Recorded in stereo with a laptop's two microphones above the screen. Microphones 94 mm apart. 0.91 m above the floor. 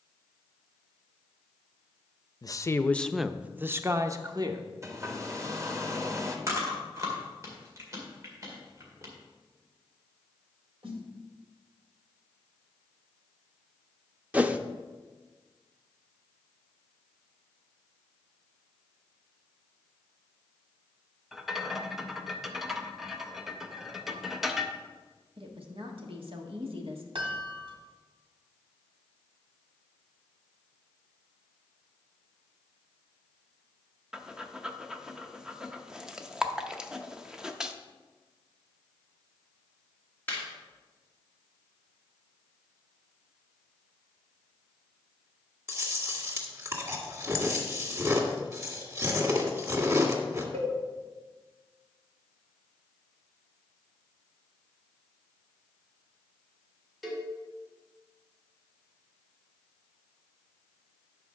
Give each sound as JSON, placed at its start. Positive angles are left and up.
{"t": 2.4, "sound": "a man speaking", "side_deg": 40, "distance_m": 0.6}
{"t": 4.8, "sound": "a hair dryer", "side_deg": -35, "distance_m": 1.3}
{"t": 6.5, "sound": "chewing", "side_deg": -35, "distance_m": 1.9}
{"t": 10.8, "sound": "a snare drum", "side_deg": -85, "distance_m": 1.9}
{"t": 14.3, "sound": "a whoosh", "side_deg": -15, "distance_m": 0.6}
{"t": 21.3, "sound": "a rattle", "side_deg": -5, "distance_m": 0.5}
{"t": 25.4, "sound": "a woman speaking", "side_deg": -70, "distance_m": 1.4}
{"t": 27.1, "sound": "a chime", "side_deg": -70, "distance_m": 1.8}
{"t": 34.1, "sound": "breathing", "side_deg": -5, "distance_m": 0.5}
{"t": 40.3, "sound": "laughter", "side_deg": 20, "distance_m": 1.7}
{"t": 45.7, "sound": "chewing", "side_deg": -35, "distance_m": 2.0}
{"t": 50.5, "sound": "a cowbell", "side_deg": -70, "distance_m": 4.0}
{"t": 57.0, "sound": "a cowbell", "side_deg": 0, "distance_m": 2.0}